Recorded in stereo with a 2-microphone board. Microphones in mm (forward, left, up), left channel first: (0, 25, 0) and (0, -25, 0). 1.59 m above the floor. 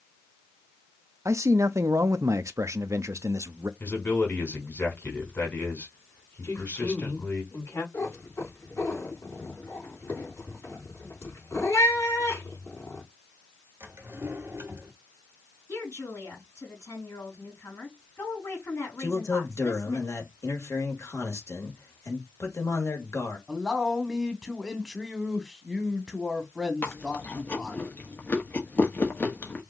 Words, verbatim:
I see nothing wrong with my expression of interest in this. Re- His ability is executive. That is, he He's persistently... In capital. Here, Julia, to the ten-year-old newcomer. Go away from that raisin box. She will tell Durham and that interfering Coniston and put them on their guard. Allow me to introduce you to our friends, Dot and Dot.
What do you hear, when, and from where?
1.2 s a man speaking: 75° right (ahead or behind), 0.5 m
3.8 s a man speaking: 40° left (ahead or behind), 3 m
6.4 s a woman speaking: 70° left (ahead or behind), 3 m
7.9 s a cat meowing: 55° left (ahead or behind), 3 m
13.8 s a drawer: 50° right (ahead or behind), 1.6 m
15.7 s a woman speaking: 75° left (ahead or behind), 3.5 m
19.0 s a man speaking: 65° left (ahead or behind), 2.0 m
23.5 s a man speaking: 5° left (ahead or behind), 1.1 m
26.8 s chewing: 35° left (ahead or behind), 1.2 m